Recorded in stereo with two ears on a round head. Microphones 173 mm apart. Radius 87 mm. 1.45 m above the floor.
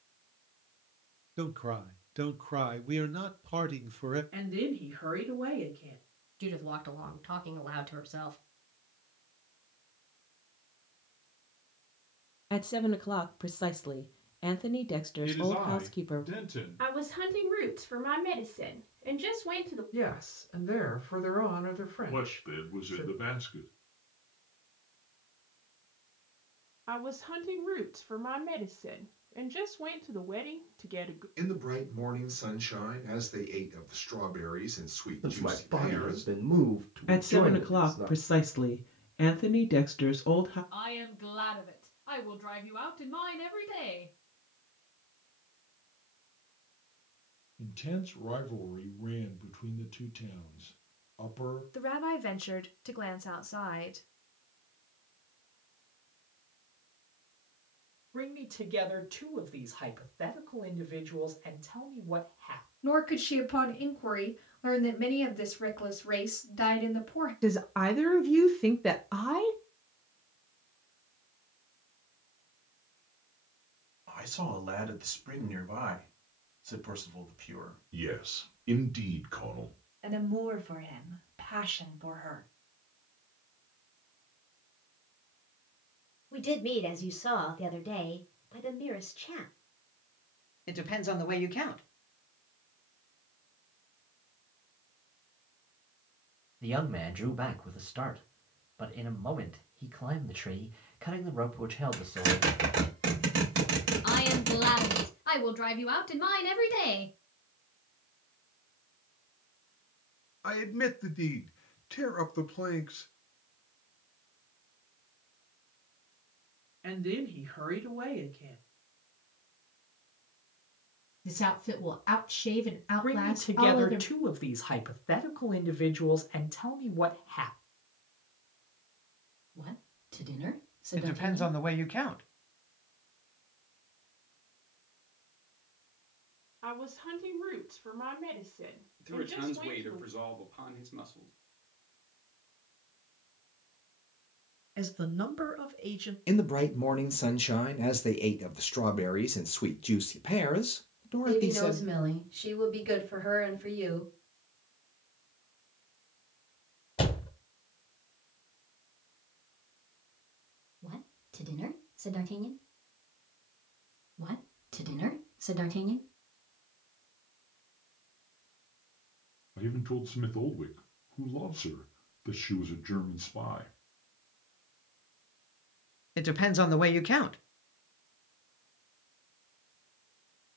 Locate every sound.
1.4 s a man speaking: 35° right (ahead or behind), 0.5 m
4.3 s a woman speaking: 55° right (ahead or behind), 1.8 m
6.4 s a woman speaking: 85° right, 1.2 m
12.5 s a woman speaking: 25° left (ahead or behind), 0.5 m
15.2 s a man speaking: 45° left (ahead or behind), 1.1 m
16.8 s a woman speaking: 50° right (ahead or behind), 3 m
19.9 s a woman speaking: 70° left (ahead or behind), 1.8 m
22.1 s a man speaking: 85° left, 1.0 m
26.9 s a woman speaking: 15° right (ahead or behind), 0.7 m
31.4 s a man speaking: 50° right (ahead or behind), 2.5 m
35.2 s a man speaking: 85° right, 1.0 m
37.1 s a woman speaking: 70° left (ahead or behind), 0.6 m
40.7 s a woman speaking: 80° left, 0.9 m
47.6 s a man speaking: 40° left (ahead or behind), 1.0 m
51.7 s a woman speaking: 80° left, 0.8 m
58.1 s a man speaking: 70° right (ahead or behind), 2 m
62.8 s a woman speaking: 80° left, 1.7 m
67.4 s a woman speaking: centre (ahead or behind), 0.5 m
74.1 s a man speaking: 45° right (ahead or behind), 2 m
77.9 s a man speaking: 75° right (ahead or behind), 2.5 m
80.0 s a woman speaking: 45° right (ahead or behind), 2.5 m
86.3 s a woman speaking: 35° left (ahead or behind), 1.3 m
90.7 s a woman speaking: 45° left (ahead or behind), 1.1 m
96.6 s a man speaking: 5° right (ahead or behind), 1.4 m
101.9 s a zipper: 65° right (ahead or behind), 2.5 m
104.0 s a woman speaking: 50° left (ahead or behind), 0.9 m
110.4 s a man speaking: 75° left (ahead or behind), 0.8 m
116.8 s a woman speaking: 55° right (ahead or behind), 1.3 m
121.2 s a woman speaking: 55° left (ahead or behind), 1.6 m
123.0 s a man speaking: 70° left (ahead or behind), 0.8 m
129.6 s a woman speaking: 65° right (ahead or behind), 2.5 m
131.0 s a woman speaking: 10° left (ahead or behind), 0.7 m
136.6 s a woman speaking: 70° right (ahead or behind), 2 m
139.0 s a man speaking: 55° right (ahead or behind), 2.5 m
144.8 s a man speaking: 75° right (ahead or behind), 1.0 m
146.3 s a man speaking: 30° left (ahead or behind), 0.6 m
151.2 s a woman speaking: 55° right (ahead or behind), 3 m
157.0 s a door slam: 30° left (ahead or behind), 0.7 m
160.8 s a woman speaking: 30° right (ahead or behind), 1.7 m
164.2 s a woman speaking: 75° right (ahead or behind), 1.9 m
169.6 s a man speaking: 70° left (ahead or behind), 0.9 m
176.2 s a woman speaking: 70° left (ahead or behind), 0.5 m